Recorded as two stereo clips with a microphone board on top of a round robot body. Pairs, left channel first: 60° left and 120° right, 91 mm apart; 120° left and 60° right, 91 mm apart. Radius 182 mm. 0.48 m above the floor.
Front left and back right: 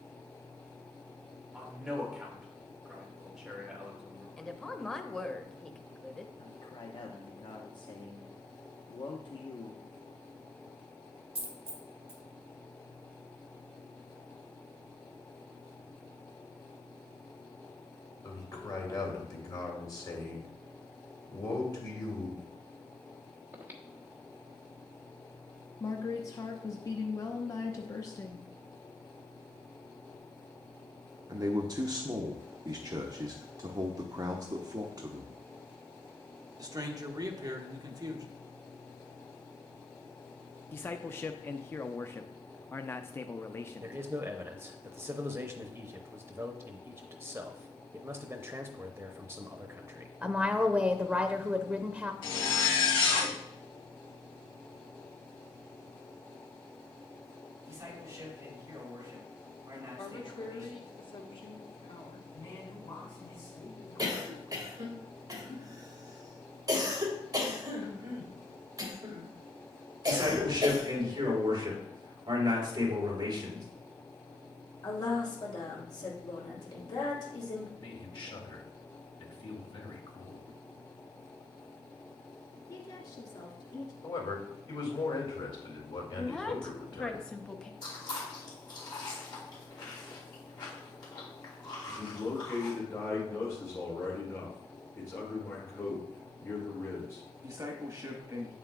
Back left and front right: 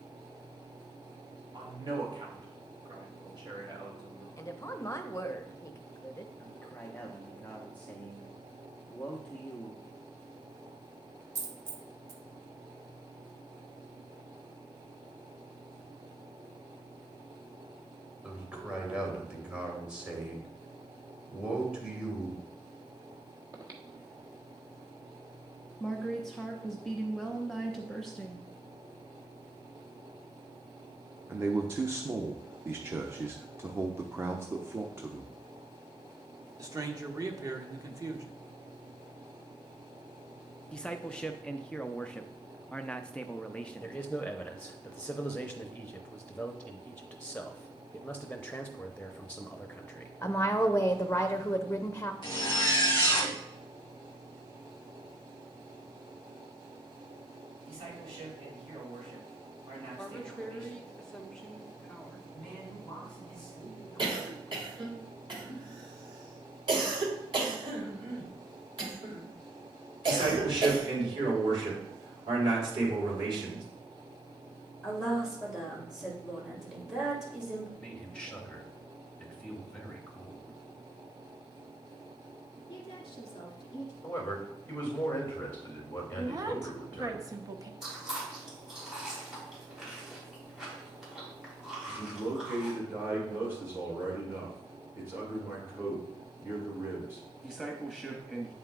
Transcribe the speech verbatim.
On no account, cried Pulcheria Alexandrovna. And upon my word, he concluded, cried out unto God, saying, Woe to you! He cried out unto God, saying, Woe to you! Marguerite's heart was beating well nigh to bursting. And they were too small, these churches, to hold the crowds that flocked to them. The stranger reappeared in the confusion. Discipleship and hero worship are not stable relations. There is no evidence that the civilization of Egypt was developed in Egypt itself. It must have been transported there from some other country. A mile away, the rider who had ridden past... Discipleship and hero worship are not arbitrary assumption of power. The man who walks in his sleep. Discipleship and hero worship are not stable relations. Alas, madame, said Lord Antony, that is imp- made him shudder and feel very cold. He attached himself to each. However, he was more interested in what Antipater would tell. Right, simple case. We've located the diagnosis all right enough. It's under my coat, near the ribs. Discipleship and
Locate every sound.
1.5 s a man speaking: 35° right, 2.5 m
4.4 s a woman speaking: 135° left, 0.9 m
6.4 s a man speaking: 50° left, 1.1 m
11.3 s a dropped coin: 120° right, 0.8 m
18.2 s a man speaking: 20° left, 3 m
23.5 s breathing: 70° right, 1.5 m
25.8 s a woman speaking: 35° left, 1.0 m
31.3 s a man speaking: 110° right, 0.9 m
36.6 s a man speaking: 100° right, 1.2 m
40.7 s a man speaking: 55° left, 0.7 m
43.8 s a man speaking: 170° right, 0.8 m
50.2 s a woman speaking: 165° left, 0.8 m
52.2 s a zipper: 80° left, 1.8 m
57.7 s a man speaking: 65° right, 4 m
60.0 s a woman speaking: 40° left, 1.5 m
62.3 s a man speaking: 40° left, 4.5 m
64.0 s a cough: 80° right, 3 m
70.0 s a man speaking: 80° right, 3.5 m
74.8 s a woman speaking: 25° left, 3.5 m
77.8 s a man speaking: 40° left, 1.9 m
82.7 s a woman speaking: 90° left, 2 m
84.0 s a man speaking: 50° left, 4 m
86.2 s a woman speaking: 20° right, 1.0 m
87.8 s chewing: 25° left, 3 m
91.9 s a man speaking: straight ahead, 3.5 m
97.4 s a man speaking: 140° right, 1.3 m